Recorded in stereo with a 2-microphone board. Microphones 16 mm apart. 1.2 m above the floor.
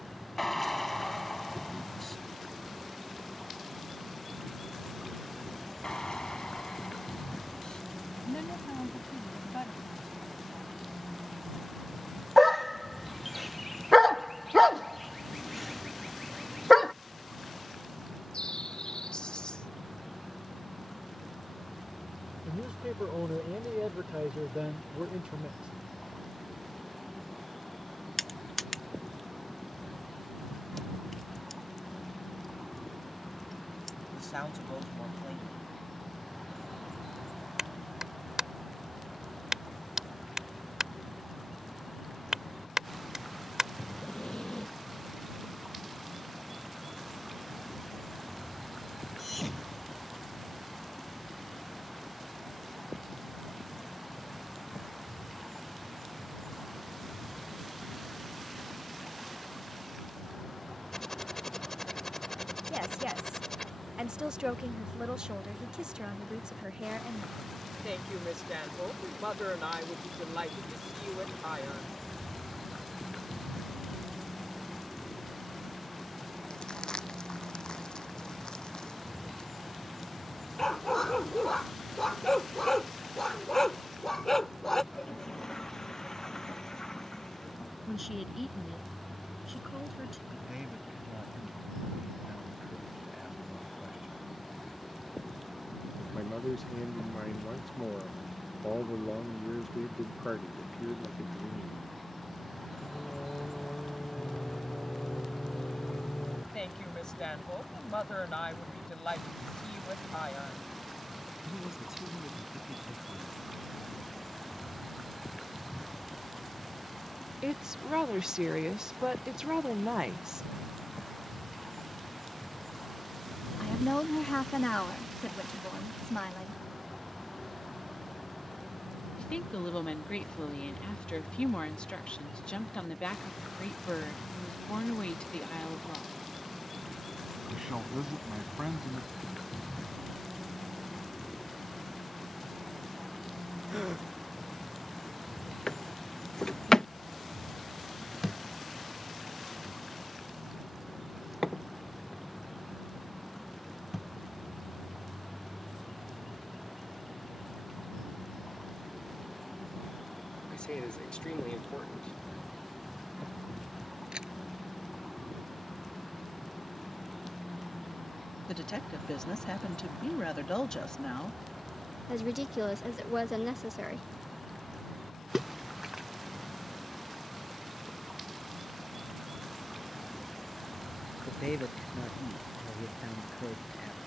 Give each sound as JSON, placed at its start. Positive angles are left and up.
{"t": 0.4, "sound": "a drill", "side_deg": 5}
{"t": 5.8, "sound": "a drill", "side_deg": 60}
{"t": 8.2, "sound": "a woman speaking", "side_deg": 80}
{"t": 12.4, "sound": "a dog barking", "side_deg": -5}
{"t": 18.3, "sound": "a bird", "side_deg": 80}
{"t": 22.4, "sound": "a man speaking", "side_deg": -75}
{"t": 28.2, "sound": "crushing", "side_deg": 5}
{"t": 34.1, "sound": "a man speaking", "side_deg": -10}
{"t": 37.6, "sound": "a clap", "side_deg": -40}
{"t": 43.8, "sound": "breathing", "side_deg": 70}
{"t": 49.2, "sound": "a thud", "side_deg": -5}
{"t": 60.9, "sound": "typing on a keyboard", "side_deg": 20}
{"t": 62.7, "sound": "a woman speaking", "side_deg": -60}
{"t": 67.8, "sound": "a woman speaking", "side_deg": -35}
{"t": 72.1, "sound": "footsteps", "side_deg": 55}
{"t": 76.5, "sound": "crumpling", "side_deg": 50}
{"t": 80.6, "sound": "a dog barking", "side_deg": 15}
{"t": 84.9, "sound": "a toilet flushing", "side_deg": 30}
{"t": 87.9, "sound": "a woman speaking", "side_deg": -15}
{"t": 90.3, "sound": "a man speaking", "side_deg": -45}
{"t": 96.0, "sound": "a man speaking", "side_deg": 15}
{"t": 102.8, "sound": "singing", "side_deg": 75}
{"t": 106.5, "sound": "a woman speaking", "side_deg": 30}
{"t": 111.5, "sound": "a man speaking", "side_deg": -35}
{"t": 117.4, "sound": "a woman speaking", "side_deg": -40}
{"t": 123.6, "sound": "a woman speaking", "side_deg": 30}
{"t": 129.2, "sound": "a woman speaking", "side_deg": 75}
{"t": 137.5, "sound": "a man speaking", "side_deg": -40}
{"t": 143.7, "sound": "a gasp", "side_deg": -35}
{"t": 145.7, "sound": "a drawer", "side_deg": 25}
{"t": 148.2, "sound": "a thud", "side_deg": -15}
{"t": 160.5, "sound": "a man speaking", "side_deg": 80}
{"t": 164.1, "sound": "a camera shutter", "side_deg": -65}
{"t": 168.5, "sound": "a woman speaking", "side_deg": 45}
{"t": 172.1, "sound": "a woman speaking", "side_deg": -5}
{"t": 175.3, "sound": "a splash", "side_deg": -20}
{"t": 181.2, "sound": "a man speaking", "side_deg": 25}